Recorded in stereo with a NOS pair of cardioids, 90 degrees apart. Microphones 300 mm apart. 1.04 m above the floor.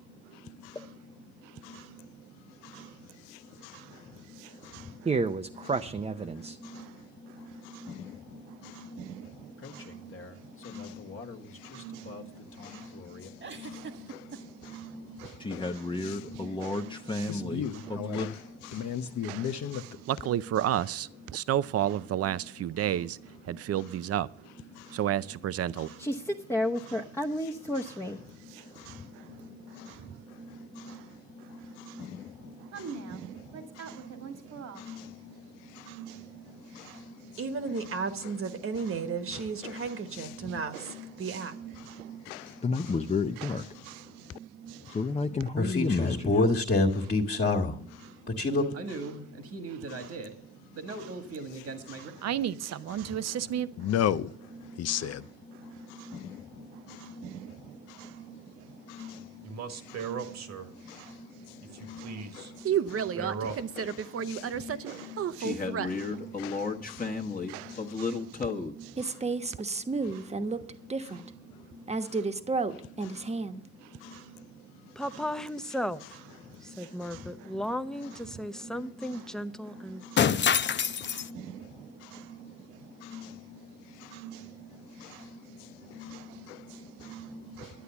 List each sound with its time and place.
0.8 s a pop: 15° left, 0.6 m
5.0 s a man speaking: 20° right, 0.6 m
9.6 s a man speaking: 45° left, 1.6 m
13.4 s a giggle: 40° right, 1.5 m
15.4 s a man speaking: 15° left, 0.8 m
17.3 s a man speaking: 70° left, 0.8 m
20.1 s a man speaking: 55° right, 0.5 m
26.0 s a woman speaking: 10° left, 1.0 m
32.7 s a woman speaking: 65° right, 2 m
37.4 s a woman speaking: 45° right, 1.5 m
42.6 s a man speaking: 20° left, 0.5 m
45.6 s a man speaking: 40° left, 1.8 m
48.7 s a man speaking: 50° right, 1.7 m
52.2 s a woman speaking: 60° right, 0.8 m
53.8 s a man speaking: 60° left, 0.6 m
59.4 s a man speaking: 65° right, 1.9 m
62.6 s a woman speaking: 50° right, 0.9 m
65.4 s a man speaking: 30° left, 1.3 m
69.0 s a woman speaking: 20° right, 1.2 m
75.0 s a woman speaking: straight ahead, 0.8 m
80.2 s breaking glass: 40° left, 0.6 m